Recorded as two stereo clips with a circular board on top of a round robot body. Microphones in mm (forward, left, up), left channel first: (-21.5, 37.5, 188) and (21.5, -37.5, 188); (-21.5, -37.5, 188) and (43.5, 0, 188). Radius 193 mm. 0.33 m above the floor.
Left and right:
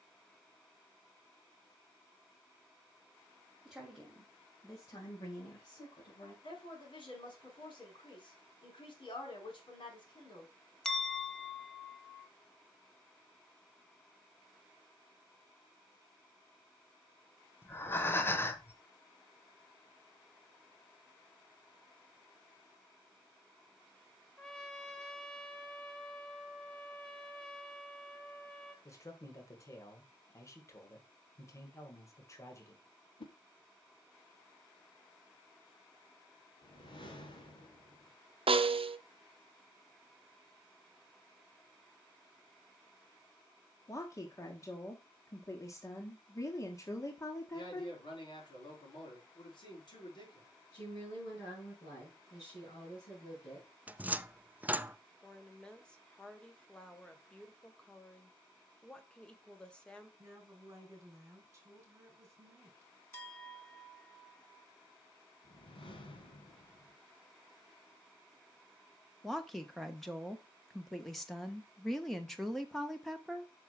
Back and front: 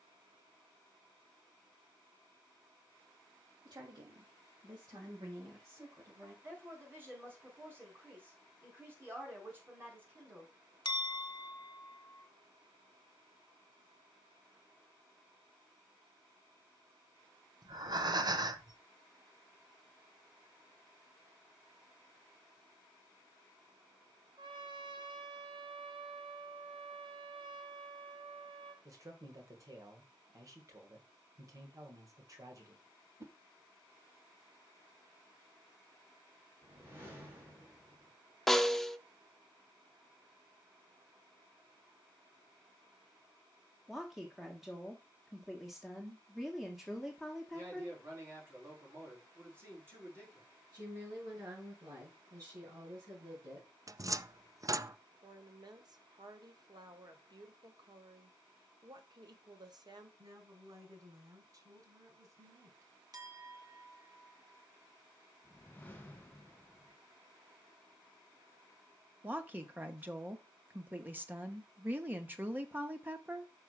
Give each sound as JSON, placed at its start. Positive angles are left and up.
{"t": 3.6, "sound": "a woman speaking", "azimuth_deg": 30, "distance_m": 3.0}
{"t": 6.4, "sound": "a woman speaking", "azimuth_deg": 95, "distance_m": 4.0}
{"t": 10.8, "sound": "a clink", "azimuth_deg": -160, "distance_m": 1.1}
{"t": 17.6, "sound": "breathing", "azimuth_deg": 55, "distance_m": 0.9}
{"t": 24.4, "sound": "a trumpet", "azimuth_deg": 35, "distance_m": 1.0}
{"t": 28.9, "sound": "a man speaking", "azimuth_deg": 70, "distance_m": 2.0}
{"t": 33.2, "sound": "a whoosh", "azimuth_deg": 90, "distance_m": 0.6}
{"t": 36.6, "sound": "a whoosh", "azimuth_deg": 90, "distance_m": 2.5}
{"t": 38.5, "sound": "a snare drum", "azimuth_deg": -65, "distance_m": 0.6}
{"t": 43.9, "sound": "a woman speaking", "azimuth_deg": 115, "distance_m": 1.7}
{"t": 47.5, "sound": "a man speaking", "azimuth_deg": 90, "distance_m": 4.5}
{"t": 50.7, "sound": "a woman speaking", "azimuth_deg": 75, "distance_m": 4.5}
{"t": 53.9, "sound": "a cupboard door", "azimuth_deg": 5, "distance_m": 0.7}
{"t": 55.2, "sound": "a woman speaking", "azimuth_deg": 40, "distance_m": 1.8}
{"t": 60.2, "sound": "a woman speaking", "azimuth_deg": -5, "distance_m": 3.0}
{"t": 63.1, "sound": "a clink", "azimuth_deg": 55, "distance_m": 1.9}
{"t": 65.4, "sound": "a whoosh", "azimuth_deg": 135, "distance_m": 1.6}
{"t": 69.2, "sound": "a woman speaking", "azimuth_deg": 35, "distance_m": 1.3}